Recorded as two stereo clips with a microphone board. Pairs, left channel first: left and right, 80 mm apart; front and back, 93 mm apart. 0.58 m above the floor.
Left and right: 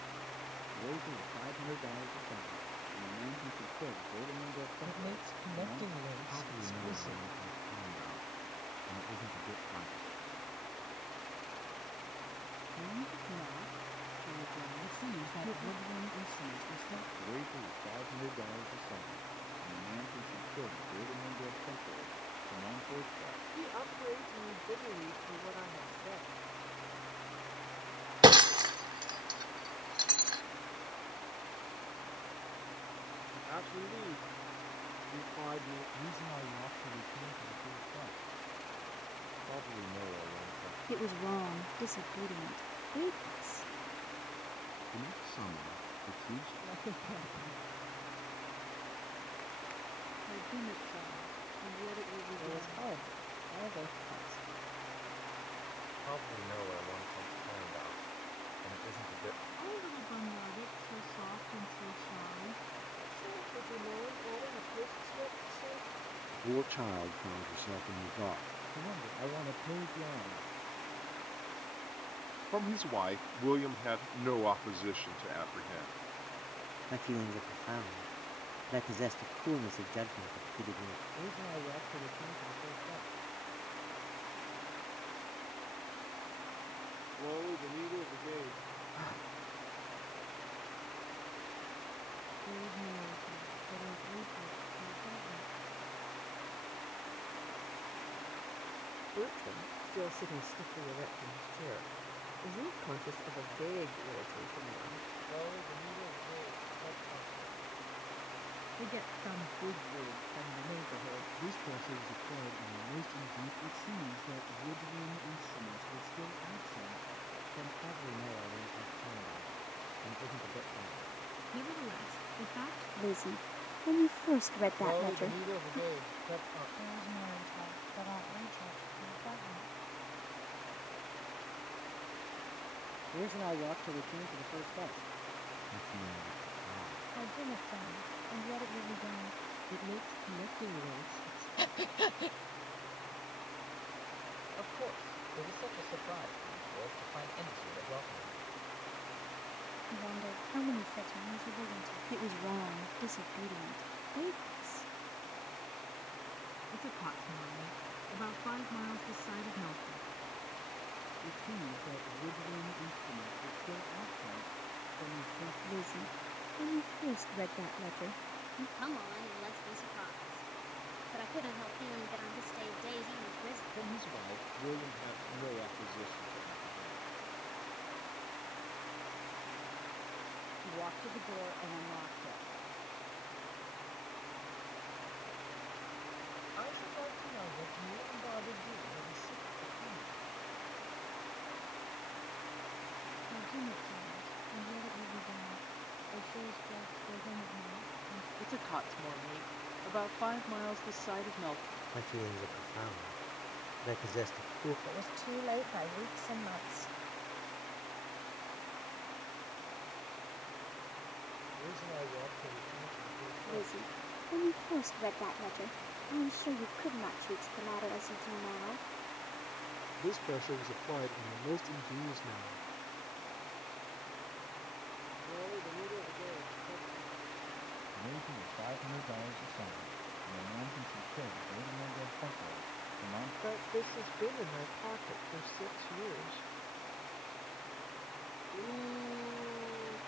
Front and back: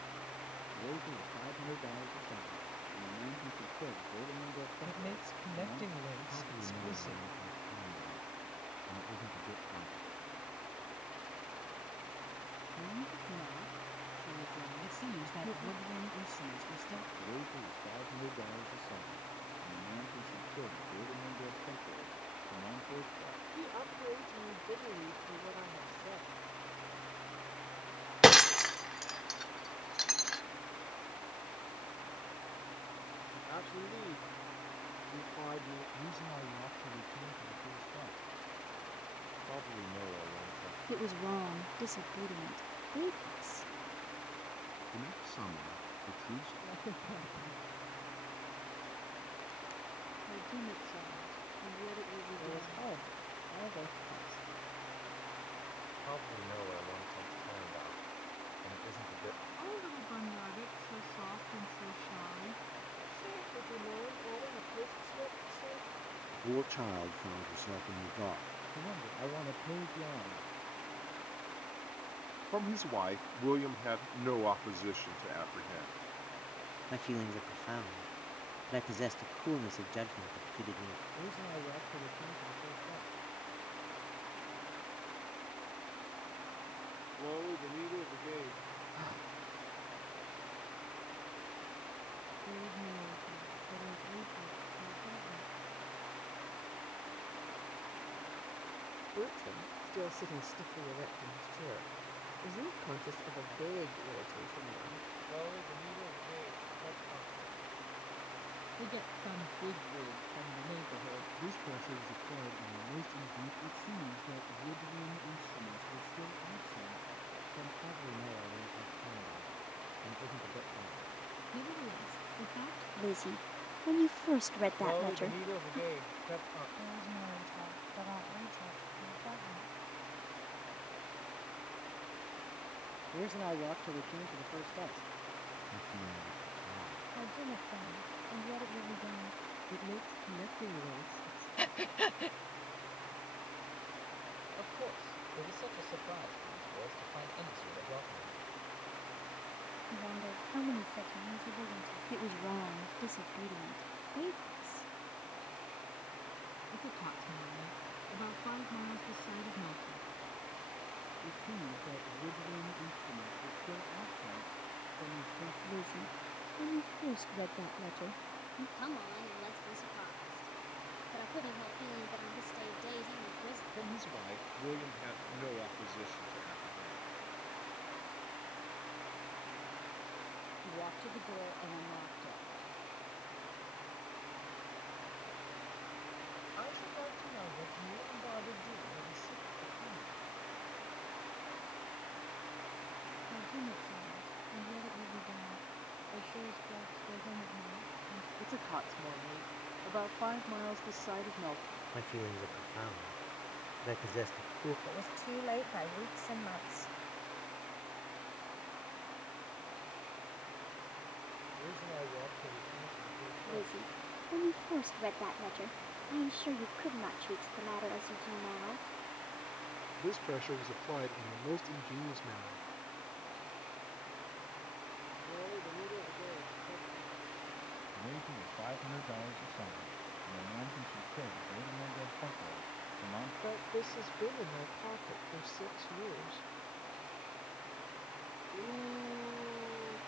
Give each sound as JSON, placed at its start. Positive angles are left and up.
{"t": 0.8, "sound": "a man speaking", "azimuth_deg": -40}
{"t": 4.8, "sound": "a man speaking", "azimuth_deg": -80}
{"t": 6.3, "sound": "a man speaking", "azimuth_deg": 10}
{"t": 12.8, "sound": "a woman speaking", "azimuth_deg": -40}
{"t": 14.8, "sound": "a man speaking", "azimuth_deg": 85}
{"t": 17.2, "sound": "a man speaking", "azimuth_deg": -15}
{"t": 23.6, "sound": "a woman speaking", "azimuth_deg": -155}
{"t": 28.2, "sound": "breaking glass", "azimuth_deg": -95}
{"t": 33.3, "sound": "a man speaking", "azimuth_deg": -25}
{"t": 35.9, "sound": "a man speaking", "azimuth_deg": 40}
{"t": 39.5, "sound": "a man speaking", "azimuth_deg": -100}
{"t": 40.9, "sound": "a woman speaking", "azimuth_deg": 135}
{"t": 44.9, "sound": "a man speaking", "azimuth_deg": 85}
{"t": 46.6, "sound": "a crack", "azimuth_deg": 20}
{"t": 50.3, "sound": "a woman speaking", "azimuth_deg": -30}
{"t": 52.4, "sound": "a man speaking", "azimuth_deg": -30}
{"t": 56.0, "sound": "a man speaking", "azimuth_deg": 40}
{"t": 59.6, "sound": "a woman speaking", "azimuth_deg": 80}
{"t": 63.5, "sound": "a woman speaking", "azimuth_deg": -55}
{"t": 66.3, "sound": "a man speaking", "azimuth_deg": -140}
{"t": 68.8, "sound": "a man speaking", "azimuth_deg": -80}
{"t": 72.5, "sound": "a man speaking", "azimuth_deg": -145}
{"t": 76.9, "sound": "a man speaking", "azimuth_deg": -85}
{"t": 81.2, "sound": "a man speaking", "azimuth_deg": -20}
{"t": 87.2, "sound": "a man speaking", "azimuth_deg": -125}
{"t": 88.9, "sound": "a gasp", "azimuth_deg": 140}
{"t": 92.5, "sound": "a woman speaking", "azimuth_deg": 170}
{"t": 99.2, "sound": "a woman speaking", "azimuth_deg": -135}
{"t": 105.3, "sound": "a man speaking", "azimuth_deg": 100}
{"t": 108.8, "sound": "a woman speaking", "azimuth_deg": -140}
{"t": 111.4, "sound": "a man speaking", "azimuth_deg": 120}
{"t": 113.6, "sound": "a man speaking", "azimuth_deg": -5}
{"t": 117.8, "sound": "a man speaking", "azimuth_deg": 160}
{"t": 121.5, "sound": "a woman speaking", "azimuth_deg": 0}
{"t": 123.0, "sound": "a woman speaking", "azimuth_deg": 85}
{"t": 124.8, "sound": "a man speaking", "azimuth_deg": -65}
{"t": 126.8, "sound": "a woman speaking", "azimuth_deg": 130}
{"t": 133.1, "sound": "a man speaking", "azimuth_deg": -120}
{"t": 135.7, "sound": "a man speaking", "azimuth_deg": -145}
{"t": 137.2, "sound": "a woman speaking", "azimuth_deg": 165}
{"t": 139.7, "sound": "a man speaking", "azimuth_deg": -70}
{"t": 141.6, "sound": "breathing", "azimuth_deg": 75}
{"t": 144.6, "sound": "a man speaking", "azimuth_deg": -160}
{"t": 149.9, "sound": "a woman speaking", "azimuth_deg": 160}
{"t": 152.1, "sound": "a woman speaking", "azimuth_deg": -60}
{"t": 156.7, "sound": "a woman speaking", "azimuth_deg": 30}
{"t": 161.2, "sound": "a man speaking", "azimuth_deg": 105}
{"t": 165.6, "sound": "a woman speaking", "azimuth_deg": 30}
{"t": 168.8, "sound": "a woman speaking", "azimuth_deg": -15}
{"t": 173.8, "sound": "a man speaking", "azimuth_deg": 90}
{"t": 180.6, "sound": "a woman speaking", "azimuth_deg": -20}
{"t": 186.5, "sound": "a woman speaking", "azimuth_deg": 50}
{"t": 193.3, "sound": "a woman speaking", "azimuth_deg": 100}
{"t": 198.4, "sound": "a woman speaking", "azimuth_deg": 170}
{"t": 201.9, "sound": "a man speaking", "azimuth_deg": 65}
{"t": 204.8, "sound": "a woman speaking", "azimuth_deg": -60}
{"t": 211.6, "sound": "a man speaking", "azimuth_deg": -115}
{"t": 213.5, "sound": "a woman speaking", "azimuth_deg": 110}
{"t": 220.0, "sound": "a man speaking", "azimuth_deg": 75}
{"t": 225.3, "sound": "a man speaking", "azimuth_deg": -35}
{"t": 227.9, "sound": "a man speaking", "azimuth_deg": -75}
{"t": 233.4, "sound": "a woman speaking", "azimuth_deg": 20}
{"t": 238.5, "sound": "a shout", "azimuth_deg": 105}